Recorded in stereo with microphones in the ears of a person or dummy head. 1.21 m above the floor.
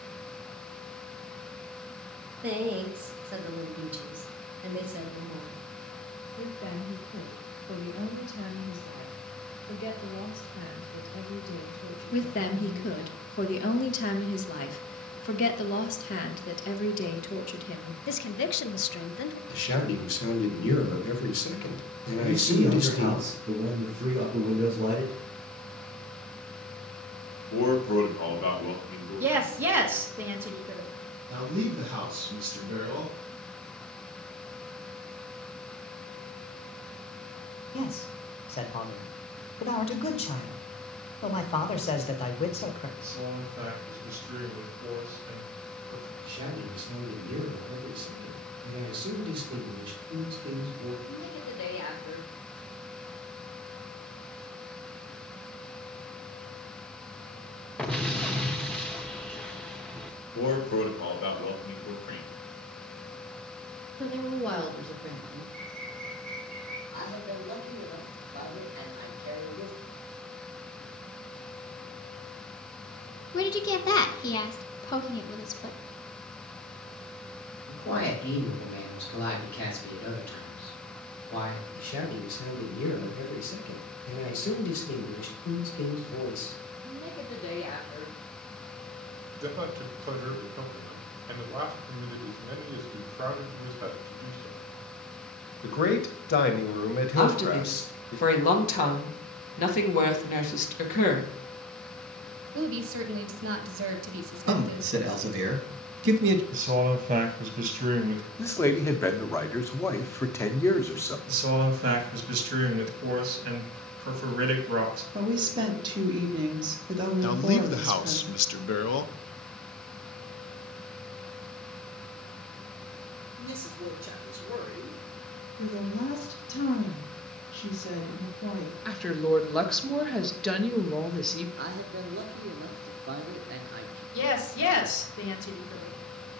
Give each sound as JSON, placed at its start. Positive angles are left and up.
{"t": 2.4, "sound": "a woman speaking", "side_deg": -10, "distance_m": 1.4}
{"t": 6.4, "sound": "a woman speaking", "side_deg": 65, "distance_m": 4.0}
{"t": 12.1, "sound": "a woman speaking", "side_deg": 45, "distance_m": 1.0}
{"t": 18.1, "sound": "a woman speaking", "side_deg": 65, "distance_m": 0.5}
{"t": 19.5, "sound": "a man speaking", "side_deg": 75, "distance_m": 1.5}
{"t": 22.2, "sound": "a man speaking", "side_deg": -40, "distance_m": 3.5}
{"t": 27.5, "sound": "a man speaking", "side_deg": 55, "distance_m": 2.0}
{"t": 29.2, "sound": "a woman speaking", "side_deg": -15, "distance_m": 1.2}
{"t": 31.3, "sound": "a man speaking", "side_deg": -35, "distance_m": 3.0}
{"t": 37.7, "sound": "a man speaking", "side_deg": 30, "distance_m": 0.9}
{"t": 43.0, "sound": "a man speaking", "side_deg": -20, "distance_m": 1.7}
{"t": 46.2, "sound": "a man speaking", "side_deg": -30, "distance_m": 2.0}
{"t": 51.0, "sound": "a woman speaking", "side_deg": 80, "distance_m": 1.3}
{"t": 57.8, "sound": "an explosion", "side_deg": 0, "distance_m": 0.7}
{"t": 60.3, "sound": "a man speaking", "side_deg": 65, "distance_m": 1.9}
{"t": 64.0, "sound": "a woman speaking", "side_deg": 5, "distance_m": 1.8}
{"t": 65.5, "sound": "a bird", "side_deg": -45, "distance_m": 4.0}
{"t": 66.9, "sound": "a man speaking", "side_deg": 30, "distance_m": 4.0}
{"t": 73.3, "sound": "a woman speaking", "side_deg": 20, "distance_m": 0.9}
{"t": 77.7, "sound": "a man speaking", "side_deg": 10, "distance_m": 4.0}
{"t": 81.8, "sound": "a man speaking", "side_deg": 50, "distance_m": 4.0}
{"t": 86.8, "sound": "a woman speaking", "side_deg": 30, "distance_m": 0.9}
{"t": 89.4, "sound": "a man speaking", "side_deg": -20, "distance_m": 1.4}
{"t": 95.6, "sound": "a man speaking", "side_deg": 55, "distance_m": 0.9}
{"t": 97.2, "sound": "a woman speaking", "side_deg": 45, "distance_m": 1.4}
{"t": 102.5, "sound": "a woman speaking", "side_deg": -75, "distance_m": 1.0}
{"t": 104.5, "sound": "a man speaking", "side_deg": -65, "distance_m": 1.3}
{"t": 106.5, "sound": "a man speaking", "side_deg": -40, "distance_m": 0.8}
{"t": 108.4, "sound": "a man speaking", "side_deg": 15, "distance_m": 0.7}
{"t": 111.3, "sound": "a man speaking", "side_deg": -55, "distance_m": 1.6}
{"t": 115.1, "sound": "a woman speaking", "side_deg": -25, "distance_m": 1.3}
{"t": 117.2, "sound": "a man speaking", "side_deg": 80, "distance_m": 0.6}
{"t": 123.4, "sound": "a woman speaking", "side_deg": -15, "distance_m": 2.5}
{"t": 125.6, "sound": "a woman speaking", "side_deg": 40, "distance_m": 2.0}
{"t": 128.8, "sound": "a woman speaking", "side_deg": 0, "distance_m": 0.9}
{"t": 131.6, "sound": "a man speaking", "side_deg": -50, "distance_m": 0.7}
{"t": 134.1, "sound": "a woman speaking", "side_deg": 70, "distance_m": 1.4}